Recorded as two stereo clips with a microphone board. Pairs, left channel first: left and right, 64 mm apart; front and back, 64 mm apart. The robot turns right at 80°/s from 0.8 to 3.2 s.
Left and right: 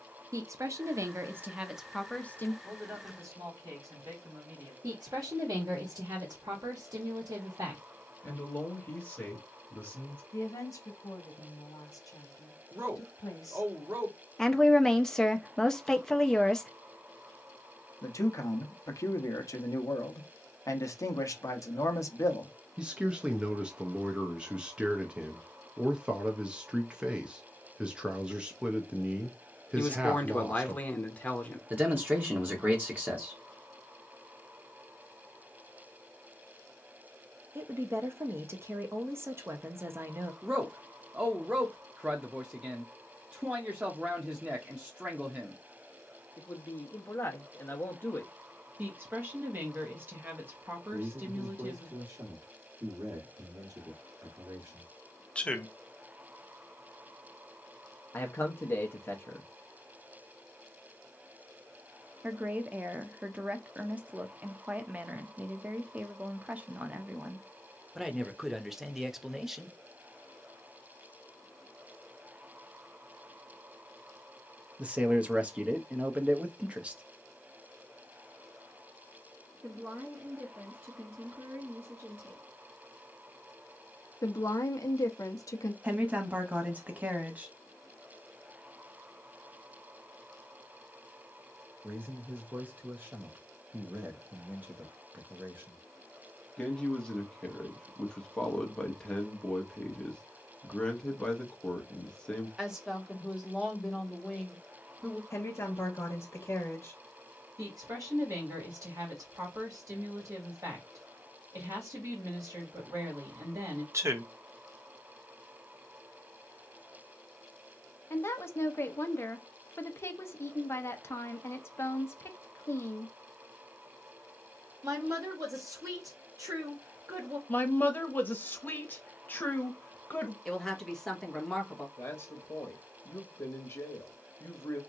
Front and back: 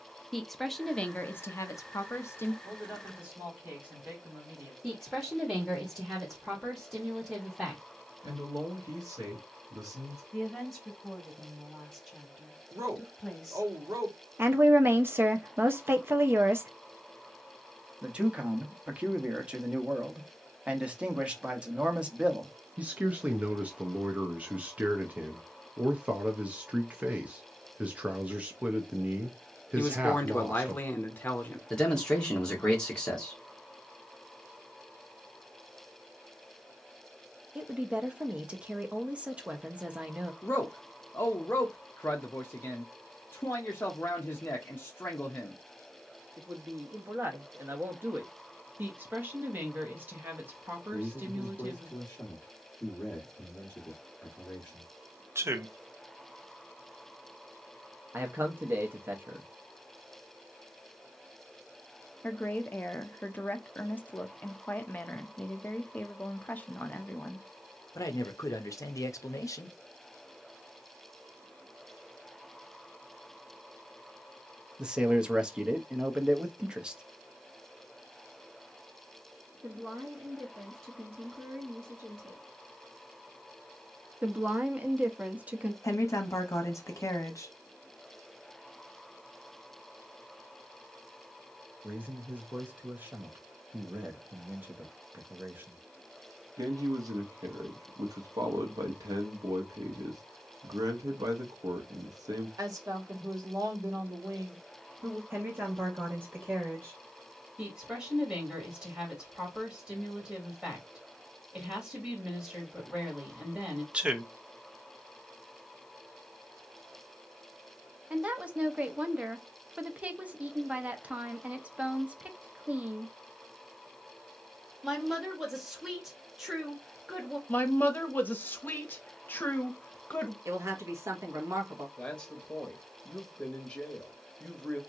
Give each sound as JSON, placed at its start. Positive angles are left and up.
{"t": 0.3, "sound": "a woman speaking", "azimuth_deg": -90, "distance_m": 0.6}
{"t": 2.6, "sound": "a man speaking", "azimuth_deg": -170, "distance_m": 1.7}
{"t": 4.8, "sound": "a woman speaking", "azimuth_deg": -95, "distance_m": 1.4}
{"t": 8.2, "sound": "a man speaking", "azimuth_deg": 155, "distance_m": 1.8}
{"t": 10.3, "sound": "a woman speaking", "azimuth_deg": 90, "distance_m": 1.4}
{"t": 12.7, "sound": "a man speaking", "azimuth_deg": -140, "distance_m": 1.2}
{"t": 14.4, "sound": "a woman speaking", "azimuth_deg": 170, "distance_m": 0.5}
{"t": 18.0, "sound": "a man speaking", "azimuth_deg": 110, "distance_m": 0.9}
{"t": 22.8, "sound": "a man speaking", "azimuth_deg": -145, "distance_m": 0.6}
{"t": 29.8, "sound": "a man speaking", "azimuth_deg": 40, "distance_m": 0.7}
{"t": 31.7, "sound": "a man speaking", "azimuth_deg": -65, "distance_m": 1.0}
{"t": 37.5, "sound": "a woman speaking", "azimuth_deg": -115, "distance_m": 0.7}
{"t": 40.4, "sound": "a man speaking", "azimuth_deg": -35, "distance_m": 0.6}
{"t": 46.4, "sound": "a man speaking", "azimuth_deg": 135, "distance_m": 0.9}
{"t": 48.8, "sound": "a woman speaking", "azimuth_deg": -135, "distance_m": 1.1}
{"t": 50.9, "sound": "a man speaking", "azimuth_deg": -70, "distance_m": 1.1}
{"t": 55.4, "sound": "a man speaking", "azimuth_deg": 160, "distance_m": 0.6}
{"t": 58.1, "sound": "a man speaking", "azimuth_deg": 135, "distance_m": 0.8}
{"t": 62.2, "sound": "a woman speaking", "azimuth_deg": -45, "distance_m": 0.6}
{"t": 68.0, "sound": "a man speaking", "azimuth_deg": -5, "distance_m": 0.6}
{"t": 74.8, "sound": "a man speaking", "azimuth_deg": -125, "distance_m": 0.5}
{"t": 79.6, "sound": "a woman speaking", "azimuth_deg": -130, "distance_m": 1.3}
{"t": 84.2, "sound": "a woman speaking", "azimuth_deg": 115, "distance_m": 0.7}
{"t": 85.8, "sound": "a woman speaking", "azimuth_deg": -25, "distance_m": 1.0}
{"t": 91.8, "sound": "a man speaking", "azimuth_deg": -135, "distance_m": 0.9}
{"t": 96.6, "sound": "a man speaking", "azimuth_deg": 170, "distance_m": 1.0}
{"t": 102.6, "sound": "a woman speaking", "azimuth_deg": -170, "distance_m": 1.2}
{"t": 105.3, "sound": "a woman speaking", "azimuth_deg": 140, "distance_m": 1.4}
{"t": 107.6, "sound": "a woman speaking", "azimuth_deg": -110, "distance_m": 1.8}
{"t": 113.9, "sound": "a man speaking", "azimuth_deg": -115, "distance_m": 0.6}
{"t": 118.1, "sound": "a woman speaking", "azimuth_deg": 120, "distance_m": 0.7}
{"t": 124.8, "sound": "a woman speaking", "azimuth_deg": -100, "distance_m": 1.5}
{"t": 127.5, "sound": "a woman speaking", "azimuth_deg": 45, "distance_m": 0.8}
{"t": 130.4, "sound": "a woman speaking", "azimuth_deg": 170, "distance_m": 1.0}
{"t": 132.0, "sound": "a man speaking", "azimuth_deg": 70, "distance_m": 1.1}